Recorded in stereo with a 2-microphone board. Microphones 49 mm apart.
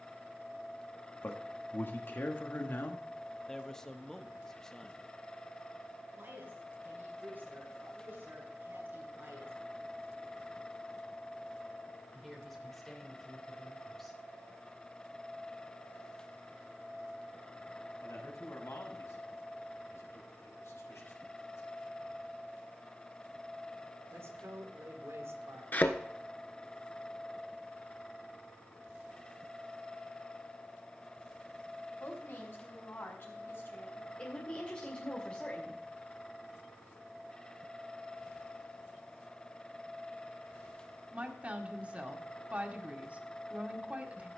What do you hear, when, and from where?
1.2 s a man speaking: 45° left (ahead or behind), 1.4 m
3.5 s a man speaking: 10° left (ahead or behind), 0.9 m
6.1 s a woman speaking: 40° right (ahead or behind), 6 m
12.1 s a woman speaking: 5° left (ahead or behind), 3 m
18.0 s a man speaking: 70° left (ahead or behind), 5.5 m
24.1 s a man speaking: 70° right (ahead or behind), 2.5 m
25.7 s a thud: 40° left (ahead or behind), 1.2 m
32.0 s a woman speaking: 50° left (ahead or behind), 4 m
34.2 s a woman speaking: 25° left (ahead or behind), 2.5 m
41.1 s a woman speaking: 30° right (ahead or behind), 1.7 m